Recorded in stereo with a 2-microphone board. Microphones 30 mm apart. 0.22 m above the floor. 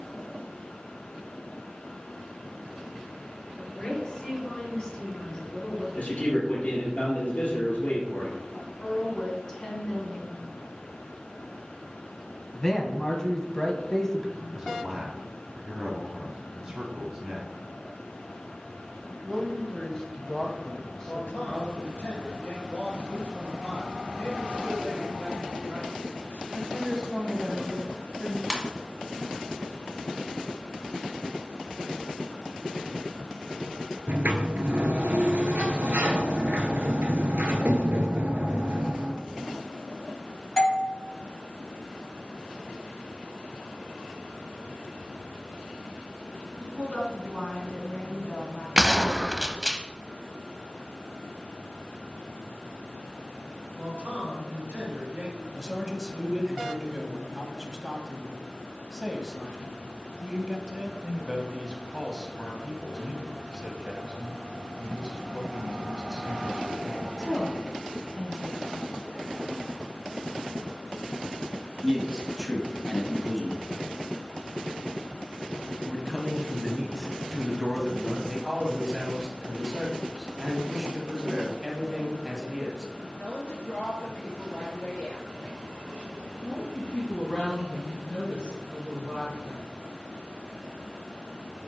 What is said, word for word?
Mister Keever went in and found that his visitor was waiting for him. A pearl worth ten million. Then Marjorie's bright face appeared. It's a laugh. Her elbows encircled his neck. William faced darkly. Saw Tom intent against long boots on the pot. I think there's something that is The sergeant saluted and turned to go when Officer Stockton say, Sergeant, do you get to think about these false smart people, said Jackson. News, truth, and a conclusion. We're coming from beneath through the door that runs the olive house and the servants, and we wish to preserve everything as it is. Don't draw the people that way out. All the people around me noticed over the black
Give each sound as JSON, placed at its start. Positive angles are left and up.
{"t": 3.6, "sound": "a woman speaking", "side_deg": 25, "distance_m": 2.0}
{"t": 6.0, "sound": "a man speaking", "side_deg": 60, "distance_m": 3.0}
{"t": 8.5, "sound": "a woman speaking", "side_deg": 25, "distance_m": 1.8}
{"t": 12.5, "sound": "a man speaking", "side_deg": 20, "distance_m": 1.4}
{"t": 14.4, "sound": "a man speaking", "side_deg": -25, "distance_m": 1.6}
{"t": 19.1, "sound": "a man speaking", "side_deg": 25, "distance_m": 1.0}
{"t": 21.1, "sound": "a man speaking", "side_deg": 75, "distance_m": 3.5}
{"t": 26.5, "sound": "a woman speaking", "side_deg": 20, "distance_m": 1.2}
{"t": 28.5, "sound": "a ringtone", "side_deg": -10, "distance_m": 1.4}
{"t": 34.1, "sound": "a sliding door", "side_deg": -70, "distance_m": 0.9}
{"t": 40.6, "sound": "a doorbell", "side_deg": 30, "distance_m": 1.4}
{"t": 46.6, "sound": "a woman speaking", "side_deg": 40, "distance_m": 1.7}
{"t": 48.8, "sound": "a gunshot", "side_deg": -15, "distance_m": 0.6}
{"t": 53.8, "sound": "a man speaking", "side_deg": -65, "distance_m": 2.0}
{"t": 55.5, "sound": "a man speaking", "side_deg": -20, "distance_m": 0.9}
{"t": 60.7, "sound": "a man speaking", "side_deg": -30, "distance_m": 1.1}
{"t": 67.2, "sound": "a woman speaking", "side_deg": 0, "distance_m": 1.6}
{"t": 71.8, "sound": "a man speaking", "side_deg": 25, "distance_m": 1.5}
{"t": 75.8, "sound": "a man speaking", "side_deg": -15, "distance_m": 1.4}
{"t": 78.3, "sound": "a man speaking", "side_deg": -20, "distance_m": 1.5}
{"t": 83.2, "sound": "a woman speaking", "side_deg": 65, "distance_m": 3.5}
{"t": 86.4, "sound": "a woman speaking", "side_deg": 45, "distance_m": 2.0}